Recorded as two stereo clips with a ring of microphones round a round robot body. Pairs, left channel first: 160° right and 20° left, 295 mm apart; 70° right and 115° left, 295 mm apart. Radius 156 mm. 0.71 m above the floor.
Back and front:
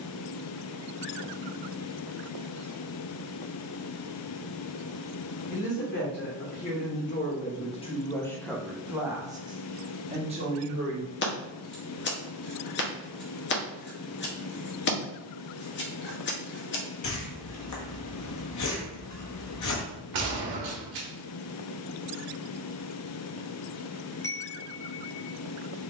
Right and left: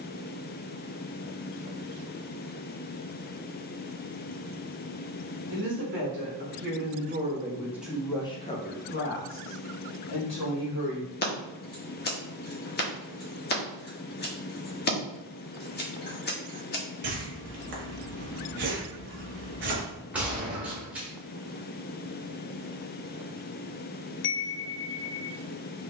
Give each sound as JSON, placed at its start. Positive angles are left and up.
{"t": 5.5, "sound": "a woman speaking", "azimuth_deg": 150, "distance_m": 1.8}
{"t": 11.2, "sound": "scissors", "azimuth_deg": -115, "distance_m": 1.2}
{"t": 17.0, "sound": "a whoosh", "azimuth_deg": 165, "distance_m": 1.1}
{"t": 20.1, "sound": "a gunshot", "azimuth_deg": 25, "distance_m": 1.2}
{"t": 24.2, "sound": "a chime", "azimuth_deg": -75, "distance_m": 0.5}